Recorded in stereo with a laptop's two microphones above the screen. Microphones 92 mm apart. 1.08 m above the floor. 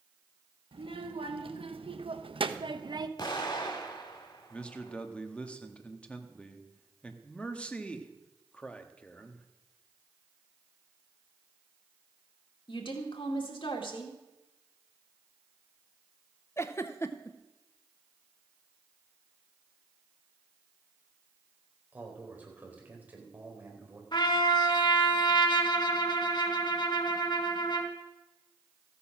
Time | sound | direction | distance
0.7 | a child speaking | 75° right (ahead or behind) | 1.7 m
3.2 | an explosion | 55° left (ahead or behind) | 1.7 m
4.5 | a man speaking | 10° left (ahead or behind) | 1.5 m
7.2 | a man speaking | 10° left (ahead or behind) | 1.5 m
12.7 | a woman speaking | 70° left (ahead or behind) | 2 m
16.6 | a giggle | 30° left (ahead or behind) | 0.7 m
21.9 | a man speaking | 20° right (ahead or behind) | 4.5 m
24.1 | a trumpet | 55° left (ahead or behind) | 1.5 m